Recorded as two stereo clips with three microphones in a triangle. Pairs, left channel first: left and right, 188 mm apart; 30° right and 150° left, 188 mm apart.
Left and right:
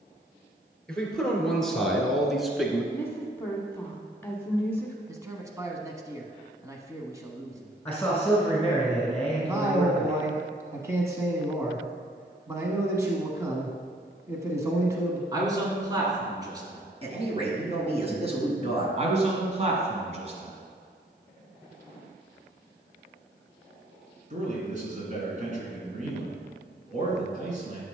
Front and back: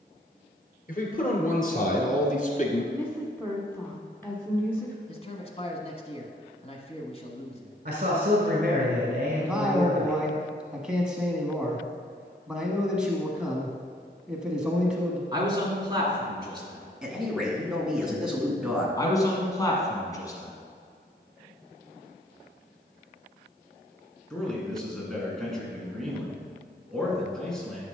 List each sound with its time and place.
0.9 s a man speaking: 5° left, 2.5 m; by 2.8 s 5° right, 1.5 m
2.9 s a woman speaking: 30° left, 1.1 m
5.1 s a man speaking: 30° right, 1.2 m
7.8 s a man speaking: 175° left, 1.6 m
9.4 s a man speaking: 130° right, 1.1 m
15.3 s a man speaking: 150° right, 2.5 m
17.0 s a man speaking: 125° right, 2 m
19.0 s a man speaking: 85° right, 1.7 m
24.3 s a man speaking: 115° right, 2.5 m